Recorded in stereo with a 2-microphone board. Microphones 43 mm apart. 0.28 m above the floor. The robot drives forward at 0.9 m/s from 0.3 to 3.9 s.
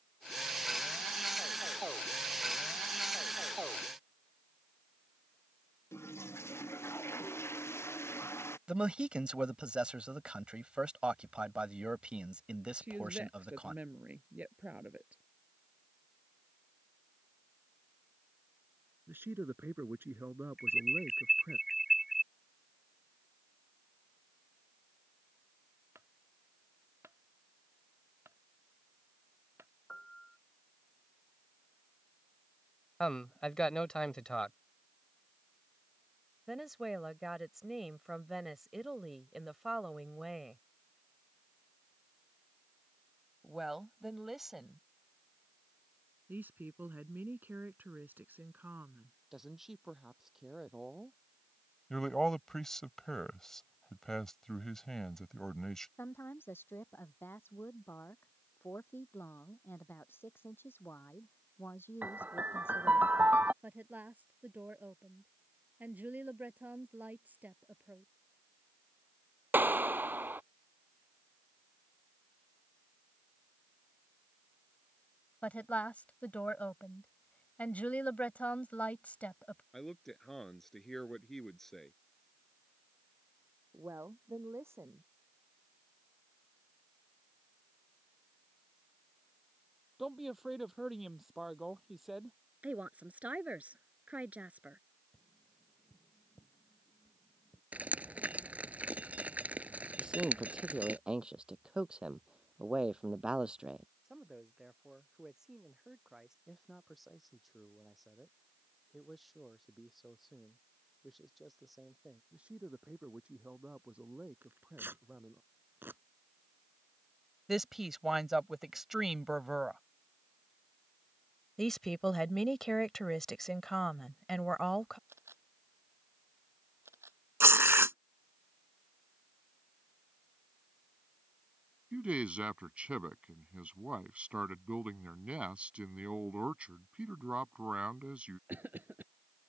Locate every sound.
5.9 s a toilet flushing: 85° left
8.7 s a man speaking: 25° right (ahead or behind)
12.8 s a woman speaking: 35° right (ahead or behind)
19.1 s a man speaking: 60° right (ahead or behind)
20.6 s an alarm: 5° right (ahead or behind)
25.9 s a clunk: 90° right
29.9 s a piano: 15° left (ahead or behind)
33.0 s a man speaking: 15° left (ahead or behind)
36.5 s a woman speaking: 5° right (ahead or behind)
43.4 s a woman speaking: 5° right (ahead or behind)
46.3 s a woman speaking: 50° right (ahead or behind)
49.3 s a woman speaking: 10° right (ahead or behind)
51.9 s a man speaking: 10° left (ahead or behind)
56.0 s a woman speaking: 60° left (ahead or behind)
62.0 s a piano: 45° right (ahead or behind)
63.6 s a woman speaking: 40° right (ahead or behind)
69.5 s a clap: 50° right (ahead or behind)
75.4 s a woman speaking: 35° left (ahead or behind)
79.7 s a man speaking: 10° left (ahead or behind)
83.7 s a woman speaking: 85° right
90.0 s a man speaking: 5° right (ahead or behind)
92.6 s a woman speaking: 35° right (ahead or behind)
95.1 s tapping: 45° left (ahead or behind)
97.7 s dripping: 35° right (ahead or behind)
100.0 s a man speaking: 20° right (ahead or behind)
104.0 s a man speaking: 10° right (ahead or behind)
106.5 s a man speaking: centre (ahead or behind)
112.3 s a man speaking: 30° right (ahead or behind)
114.4 s tearing paper: 60° right (ahead or behind)
117.5 s a woman speaking: 10° right (ahead or behind)
121.6 s a woman speaking: 10° left (ahead or behind)
125.1 s a camera shutter: 85° right
127.4 s tearing paper: 80° right
131.9 s a man speaking: 30° right (ahead or behind)
138.5 s a cough: 50° right (ahead or behind)